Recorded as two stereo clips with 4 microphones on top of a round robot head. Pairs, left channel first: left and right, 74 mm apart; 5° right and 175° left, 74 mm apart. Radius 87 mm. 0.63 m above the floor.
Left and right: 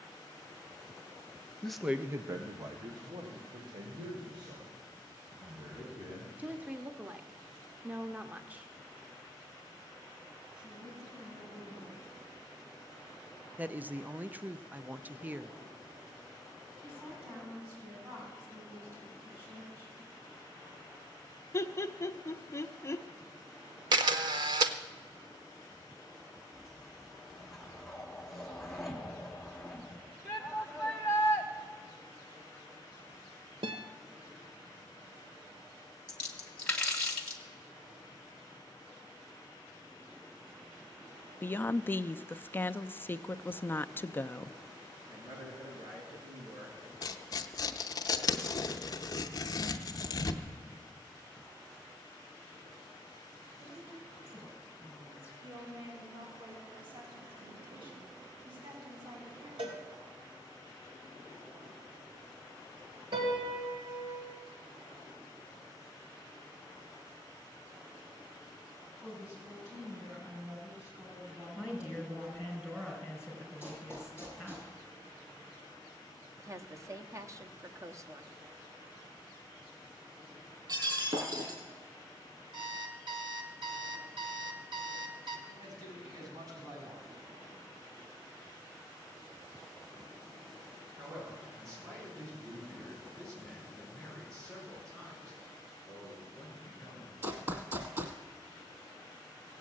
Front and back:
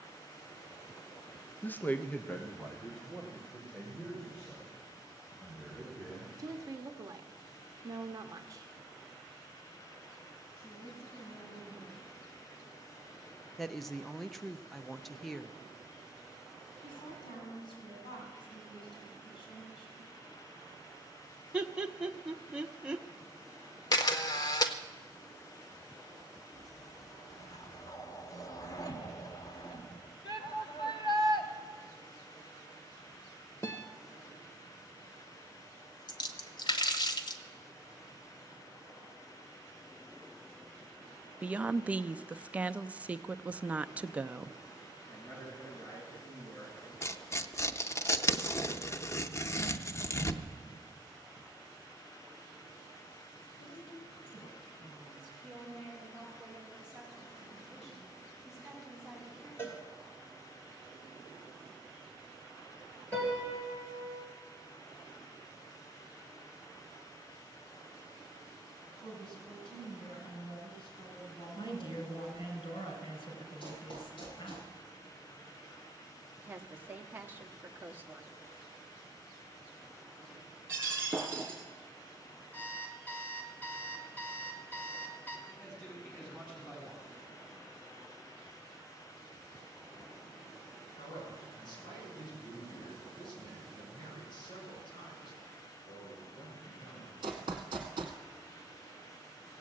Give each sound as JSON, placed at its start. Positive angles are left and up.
{"t": 1.6, "sound": "a man speaking", "azimuth_deg": 20, "distance_m": 0.7}
{"t": 6.4, "sound": "a woman speaking", "azimuth_deg": -155, "distance_m": 0.9}
{"t": 10.6, "sound": "a woman speaking", "azimuth_deg": -75, "distance_m": 6.5}
{"t": 13.6, "sound": "a woman speaking", "azimuth_deg": -90, "distance_m": 0.5}
{"t": 16.8, "sound": "a woman speaking", "azimuth_deg": -30, "distance_m": 8.0}
{"t": 21.5, "sound": "laughter", "azimuth_deg": 105, "distance_m": 0.9}
{"t": 23.9, "sound": "a camera shutter", "azimuth_deg": -55, "distance_m": 0.5}
{"t": 26.5, "sound": "a whoosh", "azimuth_deg": 0, "distance_m": 1.4}
{"t": 30.2, "sound": "a shout", "azimuth_deg": -15, "distance_m": 2.0}
{"t": 33.6, "sound": "a guitar", "azimuth_deg": -75, "distance_m": 0.7}
{"t": 36.1, "sound": "a splash", "azimuth_deg": 10, "distance_m": 1.4}
{"t": 41.4, "sound": "a woman speaking", "azimuth_deg": 120, "distance_m": 0.5}
{"t": 45.1, "sound": "a man speaking", "azimuth_deg": -80, "distance_m": 7.0}
{"t": 47.0, "sound": "tearing paper", "azimuth_deg": 45, "distance_m": 0.7}
{"t": 53.6, "sound": "a woman speaking", "azimuth_deg": -25, "distance_m": 5.0}
{"t": 55.4, "sound": "a woman speaking", "azimuth_deg": -100, "distance_m": 6.0}
{"t": 59.6, "sound": "a cowbell", "azimuth_deg": -75, "distance_m": 2.0}
{"t": 63.1, "sound": "a piano", "azimuth_deg": -80, "distance_m": 2.5}
{"t": 69.0, "sound": "a woman speaking", "azimuth_deg": -25, "distance_m": 5.5}
{"t": 71.5, "sound": "a woman speaking", "azimuth_deg": -15, "distance_m": 4.0}
{"t": 73.6, "sound": "running footsteps", "azimuth_deg": -20, "distance_m": 8.5}
{"t": 76.4, "sound": "a woman speaking", "azimuth_deg": -125, "distance_m": 1.0}
{"t": 80.7, "sound": "breaking glass", "azimuth_deg": -125, "distance_m": 5.0}
{"t": 82.5, "sound": "an alarm clock", "azimuth_deg": -75, "distance_m": 1.3}
{"t": 85.5, "sound": "a man speaking", "azimuth_deg": -115, "distance_m": 6.0}
{"t": 91.0, "sound": "a man speaking", "azimuth_deg": -40, "distance_m": 8.0}
{"t": 97.2, "sound": "running footsteps", "azimuth_deg": -145, "distance_m": 1.6}